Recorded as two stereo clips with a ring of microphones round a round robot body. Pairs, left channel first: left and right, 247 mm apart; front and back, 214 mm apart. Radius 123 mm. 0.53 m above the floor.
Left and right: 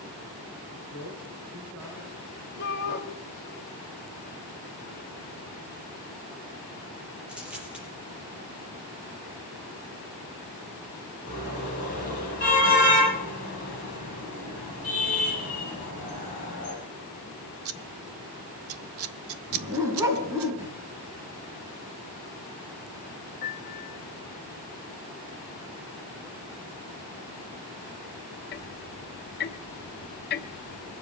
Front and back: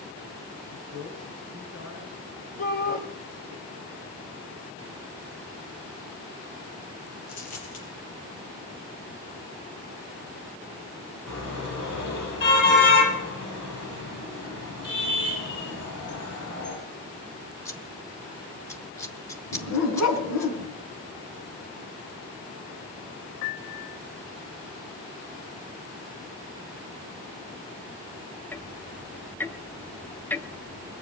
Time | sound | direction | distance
0.7 | a man speaking | 5° left | 6 m
2.6 | a shout | 45° left | 3 m
7.3 | a dropped coin | 5° right | 5 m
11.3 | a car horn | 30° left | 9 m
17.6 | scissors | 75° right | 0.9 m
19.5 | a dog barking | 10° right | 2.5 m
23.4 | a piano | 30° left | 0.7 m
28.5 | ticking | 75° left | 0.8 m